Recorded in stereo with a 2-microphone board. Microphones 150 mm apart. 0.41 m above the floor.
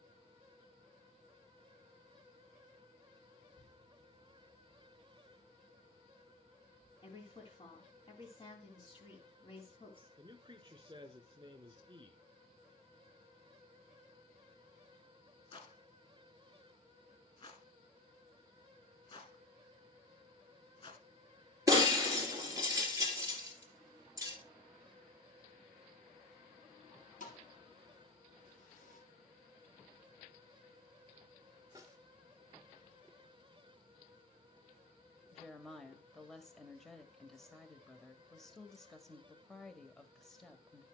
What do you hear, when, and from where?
3.4 s a child speaking: 50° left (ahead or behind), 4.5 m; by 6.9 s 70° left (ahead or behind), 6.5 m
7.0 s a woman speaking: 35° left (ahead or behind), 3.5 m
10.2 s a man speaking: 30° right (ahead or behind), 1.3 m
15.5 s a rattle: 40° left (ahead or behind), 1.7 m
21.7 s breaking glass: 25° right (ahead or behind), 2.5 m
27.2 s a thud: 65° left (ahead or behind), 3.5 m
31.8 s a snare drum: 25° right (ahead or behind), 1.0 m
35.3 s a woman speaking: 5° left (ahead or behind), 1.5 m